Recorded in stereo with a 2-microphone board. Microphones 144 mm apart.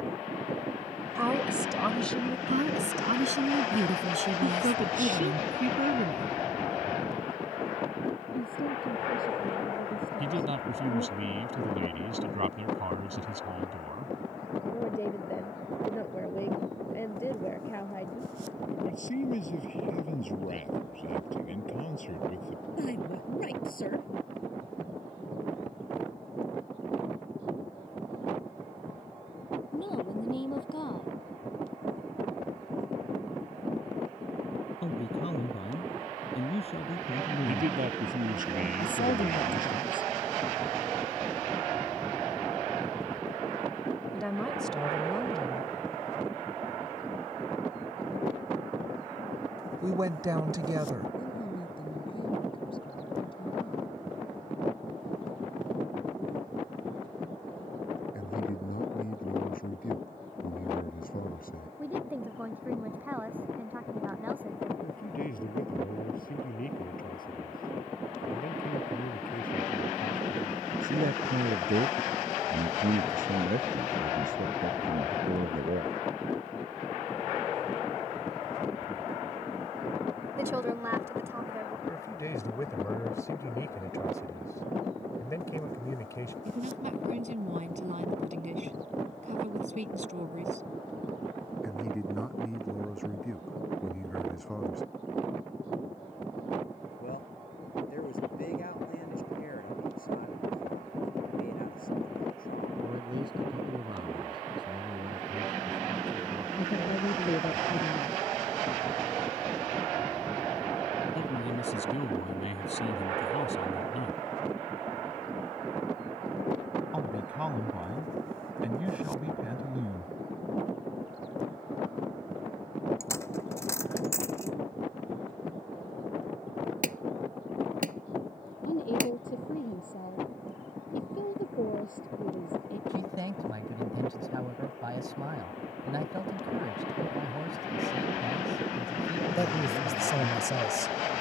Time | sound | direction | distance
1.1 | a woman speaking | 20° right (ahead or behind) | ?
2.5 | a woman speaking | 50° right (ahead or behind) | ?
4.4 | a woman speaking | 70° right (ahead or behind) | ?
8.3 | a woman speaking | 80° left | ?
10.2 | a man speaking | 50° right (ahead or behind) | ?
14.7 | a woman speaking | 15° left (ahead or behind) | ?
18.7 | a man speaking | 60° left (ahead or behind) | ?
22.8 | a woman speaking | 80° left | ?
29.7 | a woman speaking | 35° left (ahead or behind) | ?
34.8 | a man speaking | 45° left (ahead or behind) | ?
37.5 | a man speaking | 70° right (ahead or behind) | ?
38.8 | a woman speaking | 65° left (ahead or behind) | ?
44.1 | a woman speaking | 5° left (ahead or behind) | ?
49.8 | a woman speaking | 25° right (ahead or behind) | ?
51.2 | a woman speaking | 35° left (ahead or behind) | ?
58.1 | a man speaking | 85° left | ?
61.8 | a woman speaking | 10° right (ahead or behind) | ?
64.8 | a man speaking | 80° left | ?
70.8 | a man speaking | 75° right (ahead or behind) | ?
80.4 | a woman speaking | 15° right (ahead or behind) | ?
81.9 | a man speaking | 20° left (ahead or behind) | ?
86.5 | a woman speaking | 55° right (ahead or behind) | ?
91.6 | a man speaking | centre (ahead or behind) | ?
97.0 | a man speaking | 80° left | ?
102.8 | a man speaking | 35° right (ahead or behind) | ?
106.6 | a woman speaking | 40° left (ahead or behind) | ?
111.2 | a man speaking | 50° left (ahead or behind) | ?
116.9 | a man speaking | 10° right (ahead or behind) | ?
123.0 | a dropped coin | 20° left (ahead or behind) | ?
126.8 | an alarm | 70° right (ahead or behind) | ?
128.7 | a woman speaking | 65° left (ahead or behind) | ?
132.9 | a man speaking | 25° right (ahead or behind) | ?
139.3 | a man speaking | 25° left (ahead or behind) | ?